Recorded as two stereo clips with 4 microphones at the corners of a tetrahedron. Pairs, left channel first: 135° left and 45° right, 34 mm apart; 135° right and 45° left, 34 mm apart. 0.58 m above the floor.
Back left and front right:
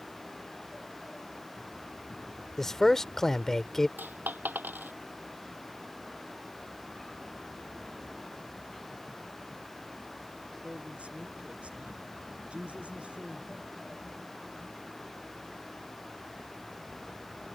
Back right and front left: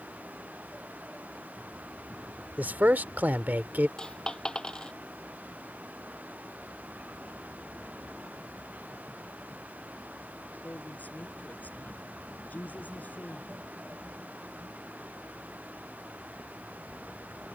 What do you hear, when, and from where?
2.6 s a man speaking: 60° left
4.0 s a dropped coin: 65° right
10.6 s a woman speaking: 95° right